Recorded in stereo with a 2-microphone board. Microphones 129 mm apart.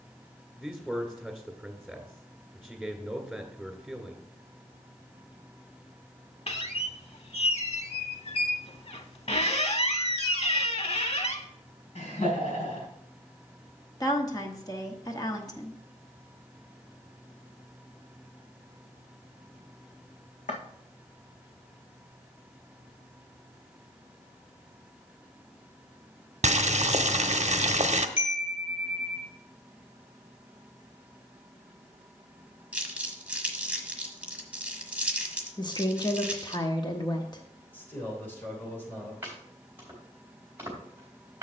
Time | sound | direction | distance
0.6 | a man speaking | 5° right (ahead or behind) | 1.7 m
6.5 | a squeak | 50° left (ahead or behind) | 0.7 m
11.9 | laughter | 55° left (ahead or behind) | 4.5 m
14.0 | a woman speaking | 30° left (ahead or behind) | 1.1 m
20.5 | footsteps | 75° left (ahead or behind) | 1.9 m
26.4 | boiling | 60° right (ahead or behind) | 0.6 m
28.2 | a chime | 75° left (ahead or behind) | 1.7 m
32.7 | crumpling | 10° right (ahead or behind) | 1.4 m
35.6 | a woman speaking | 35° left (ahead or behind) | 0.7 m
37.7 | a man speaking | 15° left (ahead or behind) | 3 m
39.2 | chopping | 15° right (ahead or behind) | 3.5 m